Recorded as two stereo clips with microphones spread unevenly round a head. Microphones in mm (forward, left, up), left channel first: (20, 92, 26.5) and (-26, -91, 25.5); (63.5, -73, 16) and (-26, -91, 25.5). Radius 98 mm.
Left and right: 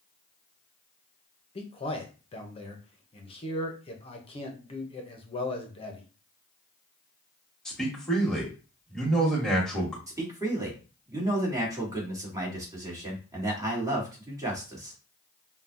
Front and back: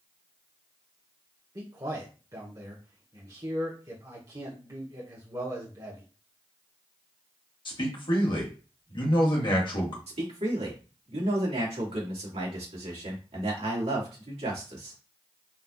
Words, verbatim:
Be quiet down there and hear if I can't do it as well as Debbie. Speak freely. You know the natural... Speak freely. You know the natural goodness of my disposition, and that I love to do justice.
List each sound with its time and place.
1.6 s a man speaking: 135° left, 0.9 m
7.7 s a man speaking: 10° right, 1.7 m
10.1 s a man speaking: straight behind, 1.9 m